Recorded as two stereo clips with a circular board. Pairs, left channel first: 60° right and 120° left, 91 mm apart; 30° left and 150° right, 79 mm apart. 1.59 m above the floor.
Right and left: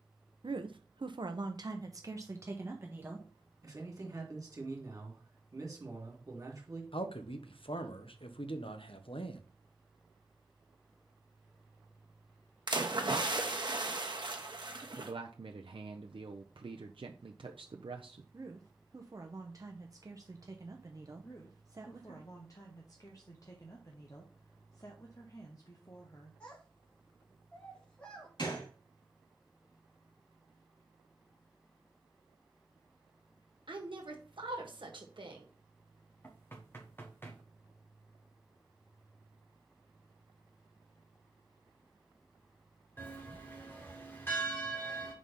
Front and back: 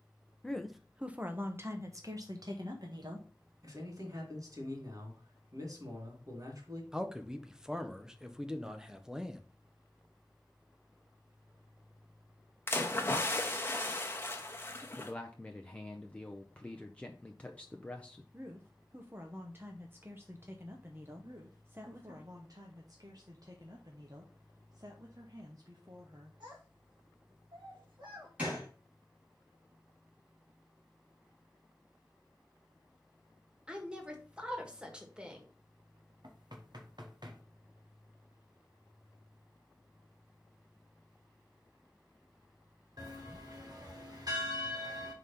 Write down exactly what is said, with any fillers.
Ruth, who for a long time had scarcely taken up a needle. If anything happens to me now, Miss Mora will naturally... How could we be farmers if we did not have land? The black-mitted hand of the old pleader gently touched the breast of Ruth, who for a long time had scarcely taken up a needle. Ruth sat with her a long time had scarcely taken up a needle, sat with her hands before her. I've never thought of such a thing.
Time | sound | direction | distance
0.4 | a woman speaking | 110° left | 0.7 m
3.6 | a man speaking | 170° left | 2.5 m
6.9 | a man speaking | 65° right | 0.8 m
12.7 | a splash | 90° left | 1.0 m
15.0 | a man speaking | 105° left | 0.5 m
18.3 | a woman speaking | 160° left | 0.7 m
21.2 | a woman speaking | 110° right | 0.9 m
26.4 | a child speaking | 130° right | 1.8 m
28.4 | a gunshot | 80° right | 3.5 m
33.7 | a woman speaking | 135° left | 1.4 m
36.2 | knocking | 125° right | 1.1 m
43.0 | a bell | 120° right | 2.5 m